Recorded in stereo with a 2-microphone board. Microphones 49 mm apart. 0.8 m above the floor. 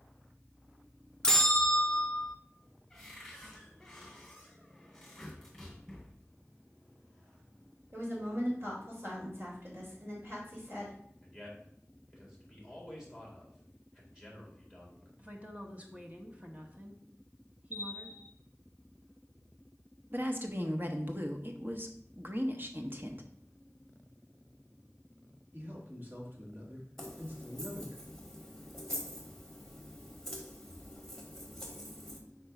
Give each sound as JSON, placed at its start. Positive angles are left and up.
{"t": 1.2, "sound": "a bell", "side_deg": 10, "distance_m": 0.6}
{"t": 2.9, "sound": "a cupboard door", "side_deg": 0, "distance_m": 2.5}
{"t": 7.9, "sound": "a woman speaking", "side_deg": -55, "distance_m": 2.5}
{"t": 11.2, "sound": "a man speaking", "side_deg": -10, "distance_m": 2.0}
{"t": 15.2, "sound": "a woman speaking", "side_deg": -30, "distance_m": 1.0}
{"t": 17.7, "sound": "a bell", "side_deg": -25, "distance_m": 3.5}
{"t": 20.1, "sound": "a woman speaking", "side_deg": -45, "distance_m": 0.9}
{"t": 25.5, "sound": "a man speaking", "side_deg": -45, "distance_m": 1.9}
{"t": 27.0, "sound": "keys jangling", "side_deg": 5, "distance_m": 1.3}